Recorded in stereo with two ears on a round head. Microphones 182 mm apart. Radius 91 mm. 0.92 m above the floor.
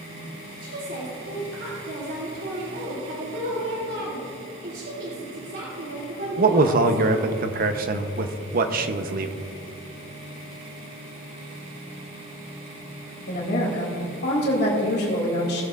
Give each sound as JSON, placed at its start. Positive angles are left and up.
{"t": 0.6, "sound": "a woman speaking", "side_deg": -55, "distance_m": 3.0}
{"t": 6.4, "sound": "a man speaking", "side_deg": -45, "distance_m": 0.7}
{"t": 13.3, "sound": "a woman speaking", "side_deg": 55, "distance_m": 2.0}